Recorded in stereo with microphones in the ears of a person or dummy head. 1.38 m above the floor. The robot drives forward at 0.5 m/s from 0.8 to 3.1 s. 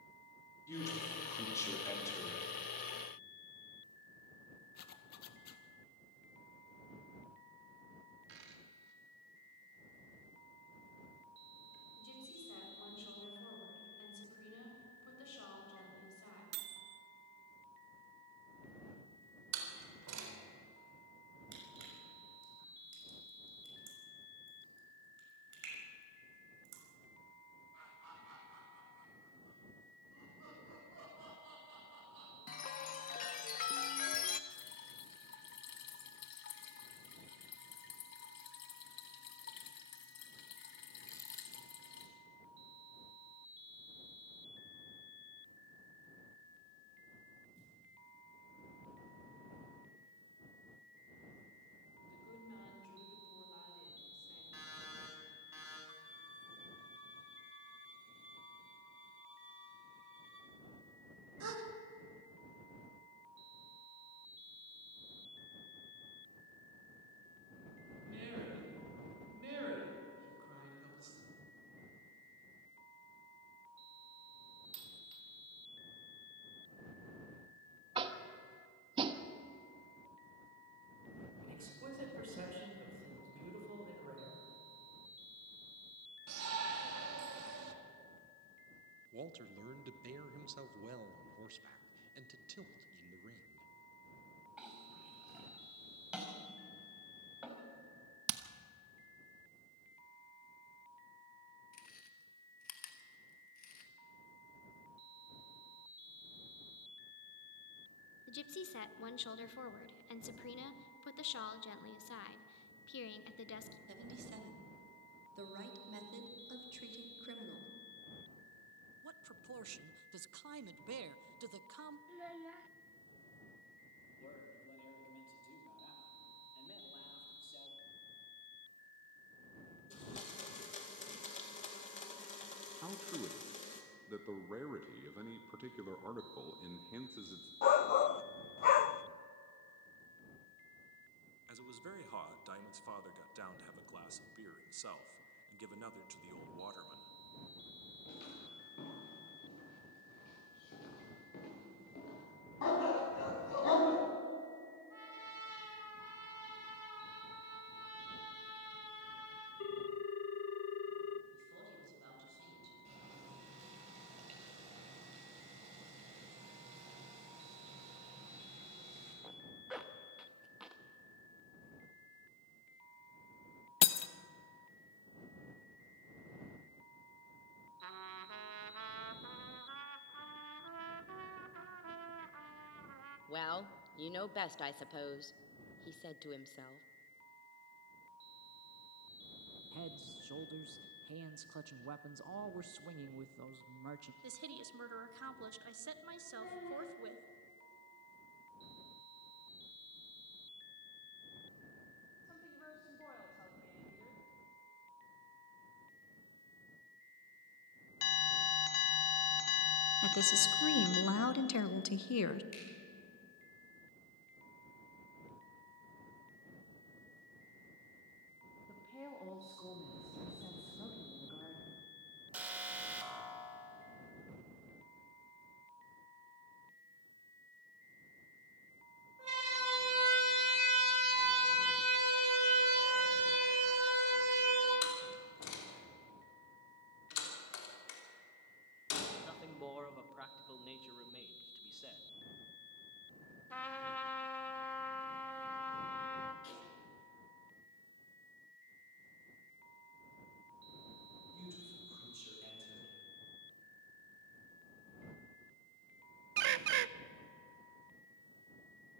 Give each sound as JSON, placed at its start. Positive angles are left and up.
{"t": 0.7, "sound": "a man speaking", "side_deg": 15, "distance_m": 4.0}
{"t": 4.8, "sound": "a zipper", "side_deg": 50, "distance_m": 1.5}
{"t": 8.3, "sound": "a dropped coin", "side_deg": -60, "distance_m": 1.6}
{"t": 12.0, "sound": "a woman speaking", "side_deg": 80, "distance_m": 7.5}
{"t": 16.5, "sound": "a microwave", "side_deg": -55, "distance_m": 0.6}
{"t": 19.5, "sound": "a door slam", "side_deg": -85, "distance_m": 4.0}
{"t": 21.5, "sound": "crushing", "side_deg": -65, "distance_m": 6.0}
{"t": 27.7, "sound": "laughter", "side_deg": -85, "distance_m": 8.0}
{"t": 32.5, "sound": "a chime", "side_deg": 40, "distance_m": 0.8}
{"t": 34.5, "sound": "dripping", "side_deg": 50, "distance_m": 1.8}
{"t": 41.1, "sound": "crumpling", "side_deg": 20, "distance_m": 1.6}
{"t": 47.6, "sound": "a thud", "side_deg": 25, "distance_m": 7.0}
{"t": 52.0, "sound": "a woman speaking", "side_deg": 55, "distance_m": 5.0}
{"t": 54.5, "sound": "an alarm clock", "side_deg": -15, "distance_m": 5.5}
{"t": 55.9, "sound": "a violin", "side_deg": 25, "distance_m": 3.5}
{"t": 61.4, "sound": "a gasp", "side_deg": -75, "distance_m": 3.0}
{"t": 68.1, "sound": "a woman speaking", "side_deg": -50, "distance_m": 6.0}
{"t": 74.7, "sound": "a dropped coin", "side_deg": -25, "distance_m": 1.1}
{"t": 78.0, "sound": "tapping", "side_deg": -25, "distance_m": 1.1}
{"t": 81.4, "sound": "a man speaking", "side_deg": -45, "distance_m": 4.5}
{"t": 86.3, "sound": "a shout", "side_deg": -75, "distance_m": 3.0}
{"t": 89.1, "sound": "a man speaking", "side_deg": -40, "distance_m": 1.0}
{"t": 94.6, "sound": "a clink", "side_deg": -5, "distance_m": 4.5}
{"t": 98.3, "sound": "hammering", "side_deg": -55, "distance_m": 0.9}
{"t": 101.7, "sound": "chewing", "side_deg": 45, "distance_m": 1.2}
{"t": 108.3, "sound": "a woman speaking", "side_deg": 60, "distance_m": 1.2}
{"t": 113.9, "sound": "a woman speaking", "side_deg": -50, "distance_m": 2.5}
{"t": 119.0, "sound": "a man speaking", "side_deg": -75, "distance_m": 0.7}
{"t": 122.1, "sound": "a child speaking", "side_deg": -5, "distance_m": 0.6}
{"t": 124.2, "sound": "a man speaking", "side_deg": 40, "distance_m": 3.0}
{"t": 129.9, "sound": "a blender", "side_deg": 35, "distance_m": 2.0}
{"t": 132.8, "sound": "a man speaking", "side_deg": -5, "distance_m": 0.6}
{"t": 137.6, "sound": "a shout", "side_deg": 45, "distance_m": 0.6}
{"t": 141.5, "sound": "a man speaking", "side_deg": -80, "distance_m": 1.0}
{"t": 148.1, "sound": "footsteps", "side_deg": 55, "distance_m": 10.0}
{"t": 152.6, "sound": "a dog barking", "side_deg": 75, "distance_m": 4.5}
{"t": 154.9, "sound": "a trumpet", "side_deg": -15, "distance_m": 5.0}
{"t": 159.6, "sound": "a ringtone", "side_deg": 50, "distance_m": 0.7}
{"t": 161.3, "sound": "a woman speaking", "side_deg": -70, "distance_m": 6.0}
{"t": 162.8, "sound": "boiling", "side_deg": -30, "distance_m": 5.5}
{"t": 169.2, "sound": "a zipper", "side_deg": 0, "distance_m": 0.9}
{"t": 173.8, "sound": "breaking glass", "side_deg": 35, "distance_m": 0.8}
{"t": 177.8, "sound": "a trumpet", "side_deg": -65, "distance_m": 0.9}
{"t": 183.3, "sound": "a woman speaking", "side_deg": 20, "distance_m": 0.5}
{"t": 189.7, "sound": "a man speaking", "side_deg": -85, "distance_m": 0.5}
{"t": 194.2, "sound": "a woman speaking", "side_deg": -75, "distance_m": 0.9}
{"t": 196.3, "sound": "a child speaking", "side_deg": 70, "distance_m": 7.0}
{"t": 202.2, "sound": "a woman speaking", "side_deg": 15, "distance_m": 3.0}
{"t": 208.0, "sound": "an alarm", "side_deg": 70, "distance_m": 3.5}
{"t": 210.0, "sound": "a woman speaking", "side_deg": 80, "distance_m": 1.2}
{"t": 212.5, "sound": "a finger snap", "side_deg": 45, "distance_m": 6.0}
{"t": 218.7, "sound": "a woman speaking", "side_deg": 10, "distance_m": 1.9}
{"t": 222.3, "sound": "an alarm", "side_deg": -5, "distance_m": 1.7}
{"t": 229.2, "sound": "a siren", "side_deg": -35, "distance_m": 8.0}
{"t": 234.8, "sound": "a door slam", "side_deg": 75, "distance_m": 3.0}
{"t": 239.2, "sound": "a man speaking", "side_deg": -5, "distance_m": 1.3}
{"t": 243.5, "sound": "a trumpet", "side_deg": 10, "distance_m": 1.4}
{"t": 246.4, "sound": "a pop", "side_deg": 70, "distance_m": 8.0}
{"t": 251.3, "sound": "a man speaking", "side_deg": -50, "distance_m": 8.0}
{"t": 256.4, "sound": "a bird", "side_deg": -60, "distance_m": 0.5}